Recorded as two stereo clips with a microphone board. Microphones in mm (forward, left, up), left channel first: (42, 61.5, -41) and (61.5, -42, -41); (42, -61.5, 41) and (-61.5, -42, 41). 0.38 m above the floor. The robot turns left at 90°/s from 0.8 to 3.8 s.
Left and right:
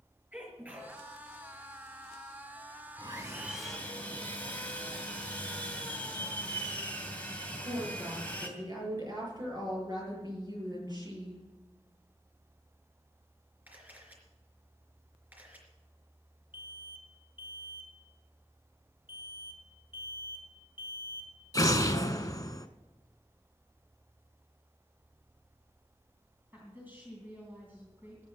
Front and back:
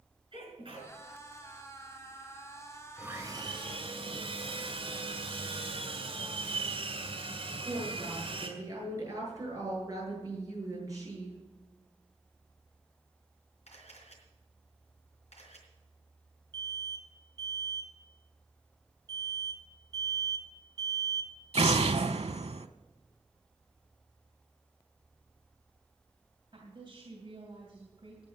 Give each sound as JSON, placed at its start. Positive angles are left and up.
{"t": 0.3, "sound": "a sneeze", "azimuth_deg": -155, "distance_m": 5.5}
{"t": 3.0, "sound": "sawing", "azimuth_deg": -115, "distance_m": 2.5}
{"t": 7.5, "sound": "a woman speaking", "azimuth_deg": -135, "distance_m": 8.0}
{"t": 13.7, "sound": "a camera shutter", "azimuth_deg": -5, "distance_m": 4.0}
{"t": 16.5, "sound": "an alarm", "azimuth_deg": -145, "distance_m": 1.8}
{"t": 21.5, "sound": "an explosion", "azimuth_deg": 155, "distance_m": 0.7}
{"t": 26.5, "sound": "a woman speaking", "azimuth_deg": -155, "distance_m": 3.0}